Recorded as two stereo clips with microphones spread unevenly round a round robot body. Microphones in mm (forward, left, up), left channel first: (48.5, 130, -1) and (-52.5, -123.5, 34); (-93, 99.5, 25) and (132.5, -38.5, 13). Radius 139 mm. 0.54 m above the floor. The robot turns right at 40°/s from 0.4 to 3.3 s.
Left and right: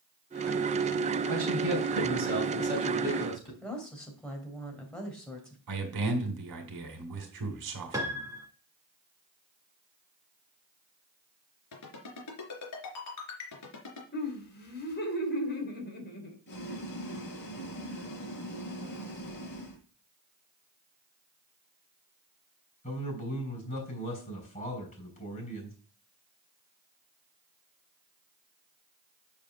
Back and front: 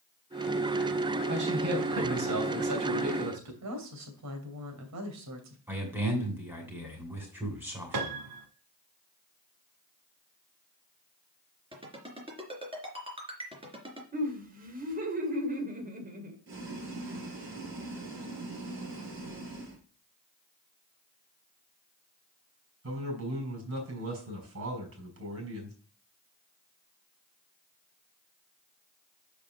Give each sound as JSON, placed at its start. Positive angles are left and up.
{"t": 1.3, "sound": "a man speaking", "azimuth_deg": -85, "distance_m": 3.5}
{"t": 3.6, "sound": "a woman speaking", "azimuth_deg": -15, "distance_m": 2.5}
{"t": 5.7, "sound": "a man speaking", "azimuth_deg": -110, "distance_m": 2.5}
{"t": 7.9, "sound": "a piano", "azimuth_deg": -35, "distance_m": 1.0}
{"t": 11.7, "sound": "a ringtone", "azimuth_deg": 40, "distance_m": 3.5}
{"t": 14.1, "sound": "laughter", "azimuth_deg": 20, "distance_m": 2.5}
{"t": 16.5, "sound": "boiling", "azimuth_deg": 15, "distance_m": 4.0}
{"t": 22.8, "sound": "a man speaking", "azimuth_deg": 5, "distance_m": 5.5}